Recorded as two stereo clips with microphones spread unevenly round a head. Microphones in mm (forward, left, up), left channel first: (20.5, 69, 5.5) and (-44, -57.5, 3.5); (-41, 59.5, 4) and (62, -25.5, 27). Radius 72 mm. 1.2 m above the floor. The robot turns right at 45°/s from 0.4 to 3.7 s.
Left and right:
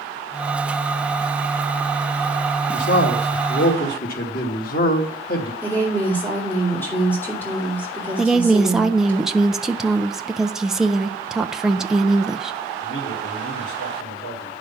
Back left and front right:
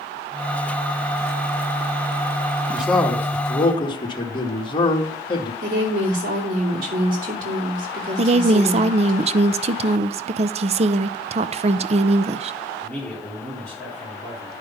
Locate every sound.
2.7 s a man speaking: 45° left, 1.7 m; by 5.5 s 85° left, 1.7 m
5.6 s a woman speaking: 15° right, 3 m
8.2 s a woman speaking: 35° right, 0.5 m
12.8 s a man speaking: 45° left, 3 m